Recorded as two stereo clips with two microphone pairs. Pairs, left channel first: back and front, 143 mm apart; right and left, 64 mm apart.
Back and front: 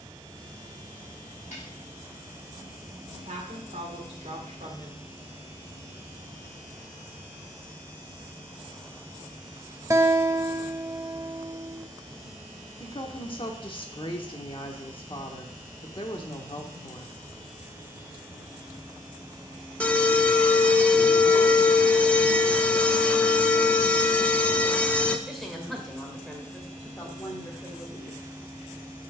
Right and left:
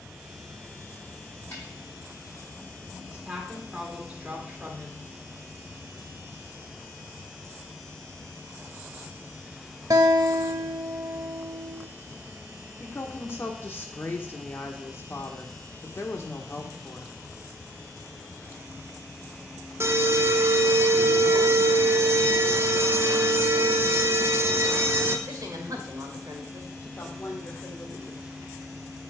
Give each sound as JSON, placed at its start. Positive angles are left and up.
{"t": 1.5, "sound": "a snare drum", "azimuth_deg": -150, "distance_m": 4.5}
{"t": 3.1, "sound": "a woman speaking", "azimuth_deg": 20, "distance_m": 1.9}
{"t": 9.9, "sound": "a guitar", "azimuth_deg": 70, "distance_m": 0.6}
{"t": 12.8, "sound": "a woman speaking", "azimuth_deg": -135, "distance_m": 1.1}
{"t": 19.8, "sound": "an alarm", "azimuth_deg": 105, "distance_m": 0.7}
{"t": 25.3, "sound": "a woman speaking", "azimuth_deg": 90, "distance_m": 1.8}
{"t": 26.8, "sound": "a woman speaking", "azimuth_deg": -120, "distance_m": 2.0}